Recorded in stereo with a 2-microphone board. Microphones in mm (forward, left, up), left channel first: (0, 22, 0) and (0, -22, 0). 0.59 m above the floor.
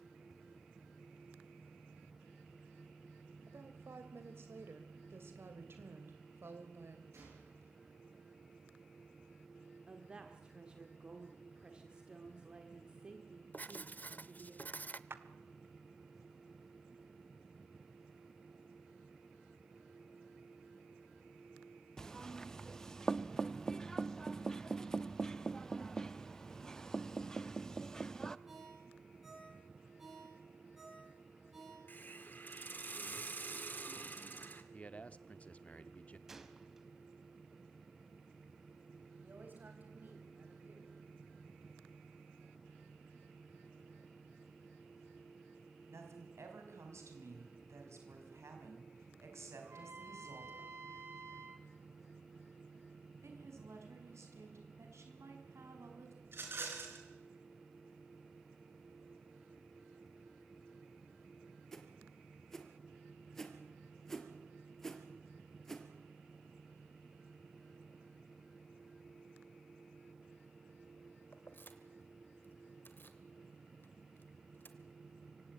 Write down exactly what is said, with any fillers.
About five minutes later, the sky returned, followed by a vast treasure of gold and precious stones lay in safety deep under the earth. He had asked Princess Mary to be gentle. You always talk to me, not to you. Nothing ever comes to me that is worth having, except as the result of it. In his letter, he stated that she might have a little.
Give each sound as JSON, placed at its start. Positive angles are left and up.
{"t": 3.5, "sound": "a woman speaking", "side_deg": -60, "distance_m": 2.0}
{"t": 7.1, "sound": "a gunshot", "side_deg": -75, "distance_m": 9.5}
{"t": 9.9, "sound": "a woman speaking", "side_deg": -20, "distance_m": 1.6}
{"t": 13.5, "sound": "writing", "side_deg": 40, "distance_m": 0.6}
{"t": 15.1, "sound": "a clap", "side_deg": -55, "distance_m": 1.4}
{"t": 22.0, "sound": "knocking", "side_deg": 15, "distance_m": 0.7}
{"t": 28.5, "sound": "a ringtone", "side_deg": -5, "distance_m": 7.0}
{"t": 31.9, "sound": "a hiss", "side_deg": 40, "distance_m": 1.7}
{"t": 34.7, "sound": "a man speaking", "side_deg": 30, "distance_m": 1.1}
{"t": 36.3, "sound": "a gunshot", "side_deg": -5, "distance_m": 1.7}
{"t": 39.2, "sound": "a woman speaking", "side_deg": -40, "distance_m": 4.5}
{"t": 45.9, "sound": "a woman speaking", "side_deg": -80, "distance_m": 5.0}
{"t": 49.6, "sound": "a trumpet", "side_deg": -60, "distance_m": 2.5}
{"t": 53.2, "sound": "a woman speaking", "side_deg": -80, "distance_m": 5.0}
{"t": 56.2, "sound": "a rattle", "side_deg": -55, "distance_m": 4.0}
{"t": 61.7, "sound": "a whoosh", "side_deg": 10, "distance_m": 2.5}
{"t": 71.3, "sound": "keys jangling", "side_deg": 45, "distance_m": 1.8}